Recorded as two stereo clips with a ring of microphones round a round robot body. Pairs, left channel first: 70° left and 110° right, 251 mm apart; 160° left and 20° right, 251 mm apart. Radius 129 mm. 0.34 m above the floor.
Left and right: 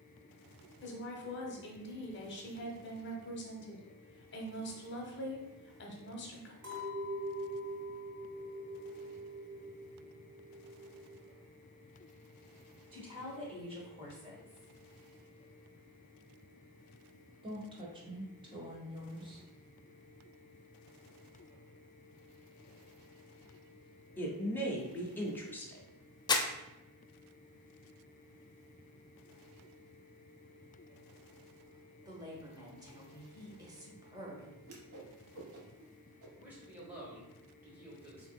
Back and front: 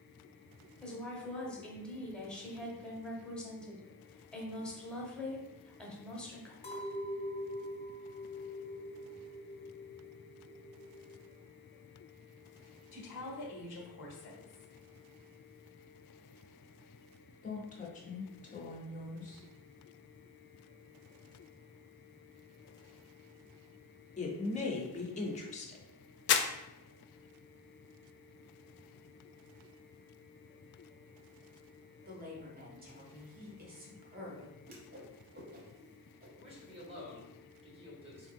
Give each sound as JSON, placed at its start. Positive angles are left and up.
{"t": 0.8, "sound": "a woman speaking", "azimuth_deg": 75, "distance_m": 1.1}
{"t": 6.6, "sound": "a clink", "azimuth_deg": -135, "distance_m": 1.8}
{"t": 12.9, "sound": "a woman speaking", "azimuth_deg": -175, "distance_m": 1.4}
{"t": 17.4, "sound": "a woman speaking", "azimuth_deg": -170, "distance_m": 1.3}
{"t": 24.2, "sound": "a woman speaking", "azimuth_deg": 140, "distance_m": 0.9}
{"t": 26.3, "sound": "crumpling", "azimuth_deg": 135, "distance_m": 0.5}
{"t": 32.0, "sound": "a woman speaking", "azimuth_deg": -45, "distance_m": 1.1}
{"t": 34.7, "sound": "a whoosh", "azimuth_deg": -75, "distance_m": 0.9}
{"t": 36.4, "sound": "a man speaking", "azimuth_deg": -35, "distance_m": 1.5}